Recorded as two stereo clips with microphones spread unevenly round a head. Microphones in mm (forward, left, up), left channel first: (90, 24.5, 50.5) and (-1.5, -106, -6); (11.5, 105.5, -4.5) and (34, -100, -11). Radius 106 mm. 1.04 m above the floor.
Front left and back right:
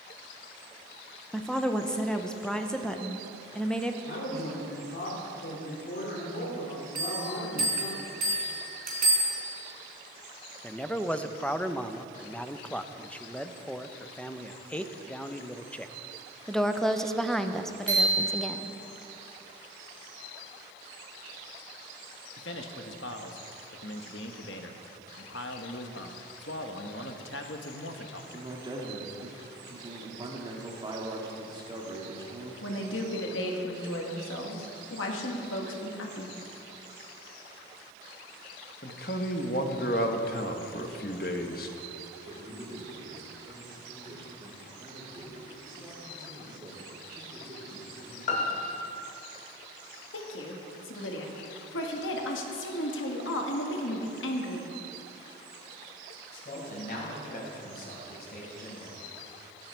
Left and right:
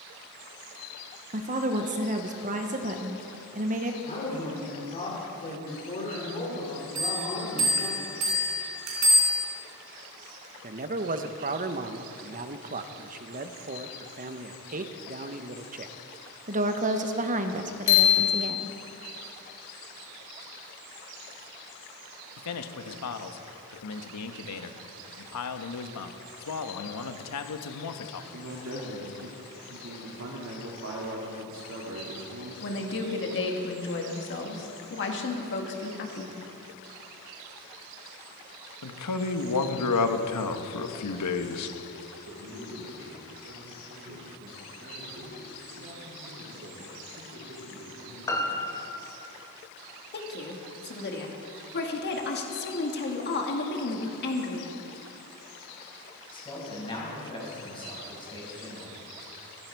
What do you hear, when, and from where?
1.3 s a woman speaking: 50° right, 1.0 m
4.0 s a man speaking: 40° left, 3 m
7.0 s a bell: 90° right, 4 m
10.6 s a man speaking: 35° right, 0.8 m
16.5 s a woman speaking: 55° right, 0.9 m
17.9 s a bicycle bell: 150° left, 3.5 m
22.4 s a man speaking: 95° left, 1.1 m
28.3 s a man speaking: 60° right, 2 m
32.6 s a woman speaking: 65° left, 2 m
38.8 s a man speaking: 105° left, 1.2 m
42.2 s a man speaking: 60° right, 4 m
48.3 s a piano: 20° left, 1.9 m
50.1 s a woman speaking: 55° left, 2.0 m
56.3 s a man speaking: 30° left, 5.5 m